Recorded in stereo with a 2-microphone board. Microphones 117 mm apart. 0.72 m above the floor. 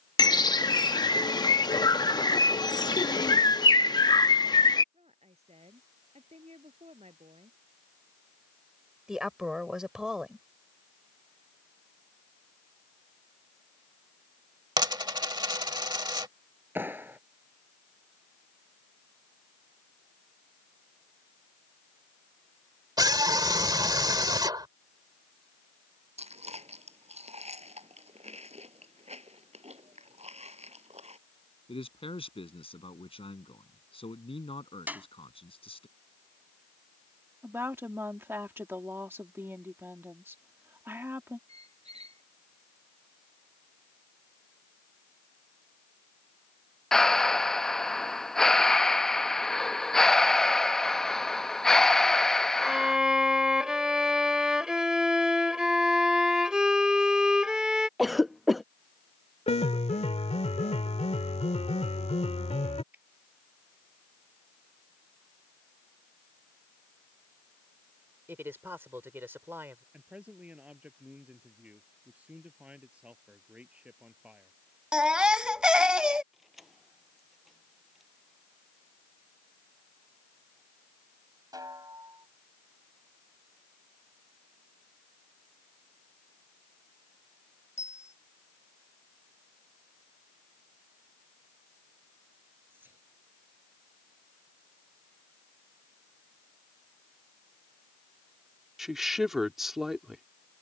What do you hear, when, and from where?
0.2 s a bird: 35° left (ahead or behind)
4.9 s a woman speaking: 65° right (ahead or behind)
9.1 s a woman speaking: 5° right (ahead or behind)
14.8 s a dropped coin: 35° right (ahead or behind)
16.8 s a clap: 15° right (ahead or behind)
23.0 s a scream: 35° right (ahead or behind)
26.2 s chewing: 65° right (ahead or behind)
31.7 s a man speaking: 50° left (ahead or behind)
34.9 s a clap: 15° right (ahead or behind)
37.4 s a woman speaking: 20° right (ahead or behind)
41.5 s a squeak: 60° right (ahead or behind)
46.9 s breathing: 5° left (ahead or behind)
52.6 s a violin: 5° right (ahead or behind)
58.0 s a cough: centre (ahead or behind)
59.5 s a piano: 70° left (ahead or behind)
62.9 s a finger snap: 15° right (ahead or behind)
68.3 s a man speaking: 20° right (ahead or behind)
69.9 s a man speaking: 10° right (ahead or behind)
74.9 s a baby crying: 5° right (ahead or behind)
76.3 s keys jangling: centre (ahead or behind)
81.5 s a snare drum: 30° right (ahead or behind)
87.8 s a bell: 75° left (ahead or behind)
92.7 s whispering: 15° right (ahead or behind)
98.8 s a woman speaking: 5° right (ahead or behind)